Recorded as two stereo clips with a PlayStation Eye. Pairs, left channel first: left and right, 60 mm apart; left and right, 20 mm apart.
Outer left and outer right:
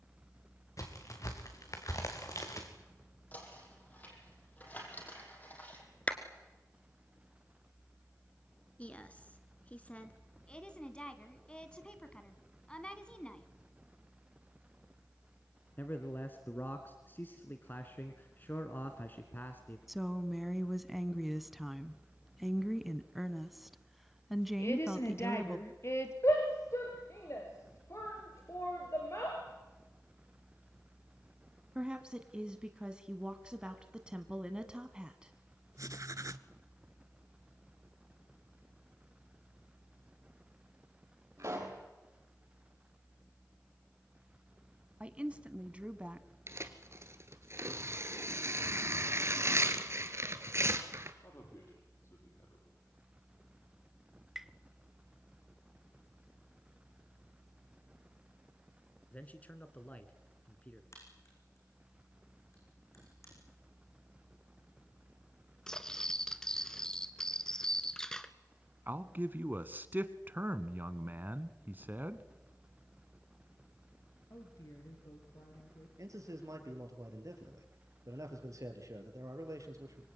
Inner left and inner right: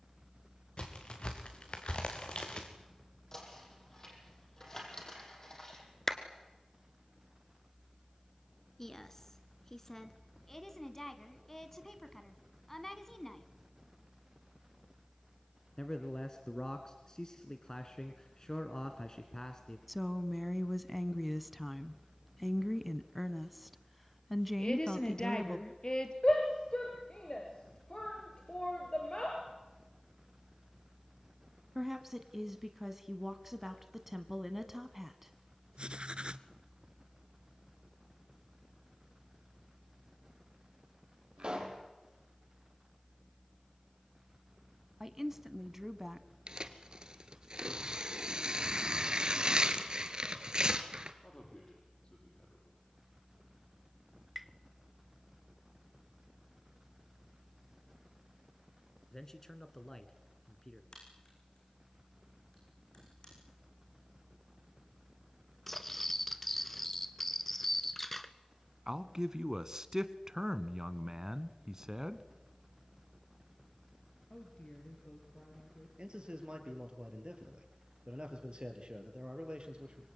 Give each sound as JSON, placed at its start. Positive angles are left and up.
{"t": 0.8, "sound": "a crack", "side_deg": 60, "distance_m": 4.0}
{"t": 3.3, "sound": "knocking", "side_deg": 30, "distance_m": 5.0}
{"t": 6.1, "sound": "a clap", "side_deg": 25, "distance_m": 1.9}
{"t": 8.8, "sound": "a woman speaking", "side_deg": 25, "distance_m": 1.8}
{"t": 10.5, "sound": "a woman speaking", "side_deg": 15, "distance_m": 1.6}
{"t": 15.8, "sound": "a man speaking", "side_deg": 35, "distance_m": 1.7}
{"t": 19.9, "sound": "a woman speaking", "side_deg": 0, "distance_m": 1.0}
{"t": 24.6, "sound": "a woman speaking", "side_deg": 50, "distance_m": 3.5}
{"t": 26.2, "sound": "a shout", "side_deg": 50, "distance_m": 3.0}
{"t": 31.8, "sound": "a woman speaking", "side_deg": -15, "distance_m": 1.3}
{"t": 35.8, "sound": "writing", "side_deg": -65, "distance_m": 0.8}
{"t": 41.4, "sound": "a pop", "side_deg": -55, "distance_m": 4.5}
{"t": 45.0, "sound": "a woman speaking", "side_deg": -20, "distance_m": 1.0}
{"t": 46.5, "sound": "tearing paper", "side_deg": -45, "distance_m": 1.7}
{"t": 51.2, "sound": "a man speaking", "side_deg": 45, "distance_m": 7.5}
{"t": 54.4, "sound": "tapping", "side_deg": -5, "distance_m": 0.7}
{"t": 59.1, "sound": "a man speaking", "side_deg": 25, "distance_m": 2.0}
{"t": 60.9, "sound": "a crack", "side_deg": 50, "distance_m": 8.0}
{"t": 65.7, "sound": "cutlery clinking", "side_deg": 10, "distance_m": 1.1}
{"t": 68.9, "sound": "a man speaking", "side_deg": -30, "distance_m": 1.3}
{"t": 74.3, "sound": "a woman speaking", "side_deg": 60, "distance_m": 4.5}
{"t": 76.0, "sound": "a man speaking", "side_deg": -60, "distance_m": 4.0}